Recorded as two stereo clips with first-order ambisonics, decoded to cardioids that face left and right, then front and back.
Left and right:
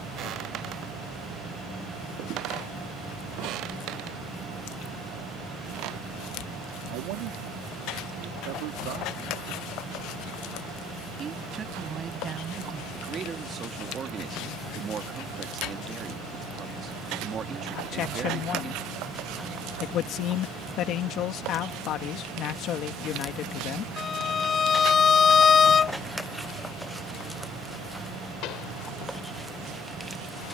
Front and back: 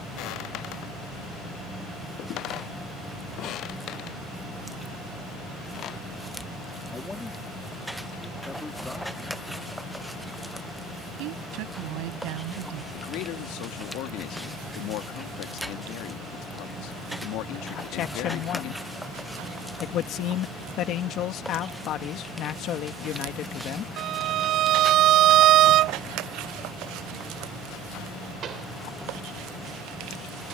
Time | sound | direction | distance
0.2 | footsteps | 35° right | ?
6.9 | a man speaking | 80° right | ?
11.2 | a woman speaking | 160° right | ?
12.9 | a man speaking | 25° right | ?
17.8 | a man speaking | 45° left | ?
24.0 | a violin | 150° left | ?
28.4 | a pop | 125° left | ?